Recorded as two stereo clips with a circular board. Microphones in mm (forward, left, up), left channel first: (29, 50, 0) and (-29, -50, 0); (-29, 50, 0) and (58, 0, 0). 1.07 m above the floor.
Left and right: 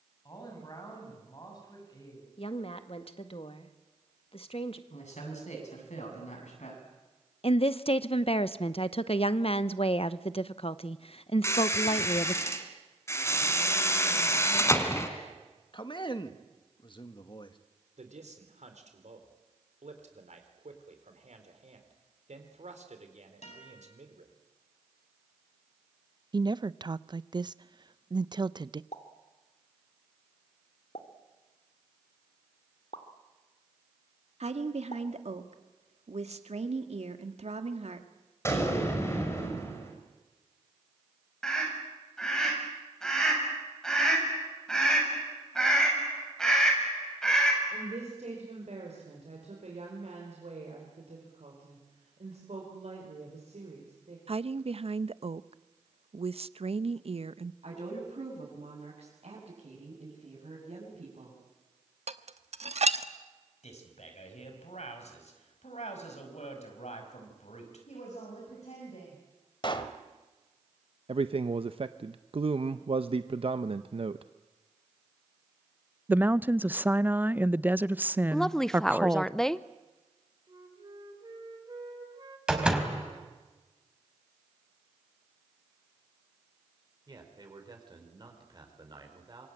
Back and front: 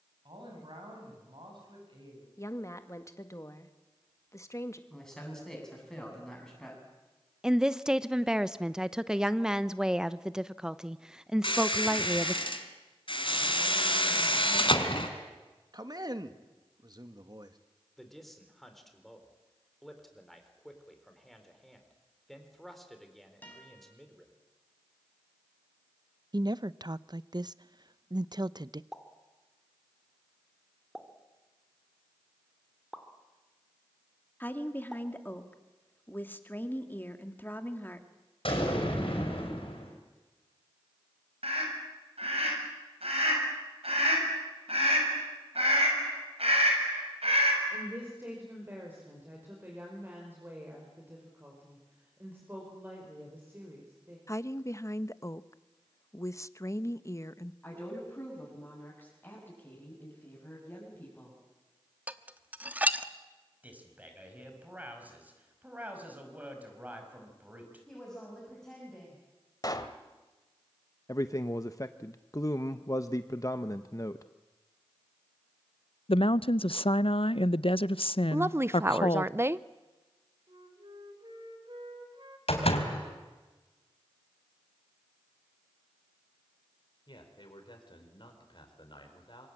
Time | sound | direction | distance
0.2 | a man speaking | 5° left | 9 m
2.4 | a woman speaking | 90° left | 1.8 m
4.9 | a man speaking | 65° left | 8.5 m
7.4 | a woman speaking | 50° left | 0.9 m
11.4 | a squeak | 125° left | 2 m
15.7 | a man speaking | 15° left | 1.7 m
18.0 | a man speaking | 120° right | 4 m
23.4 | a guitar | 80° left | 5.5 m
26.3 | a woman speaking | 70° right | 0.6 m
28.9 | a pop | 55° left | 2.5 m
34.4 | a woman speaking | 140° right | 2 m
38.5 | an explosion | 125° left | 6 m
41.4 | a scream | 25° right | 7.5 m
47.7 | a woman speaking | 100° right | 5 m
54.3 | a woman speaking | 150° right | 0.7 m
57.6 | a woman speaking | 140° right | 7 m
62.1 | dishes clattering | 105° right | 1.0 m
63.6 | a man speaking | 45° left | 5.5 m
67.9 | a woman speaking | 65° left | 6.5 m
69.6 | a pop | 105° left | 1.7 m
71.1 | a man speaking | 155° right | 0.7 m
76.1 | a woman speaking | 165° left | 0.5 m
78.3 | a woman speaking | 20° right | 0.6 m
80.5 | a flute | 65° right | 4 m
82.5 | a door slam | 160° left | 4 m
87.1 | a man speaking | 170° right | 5 m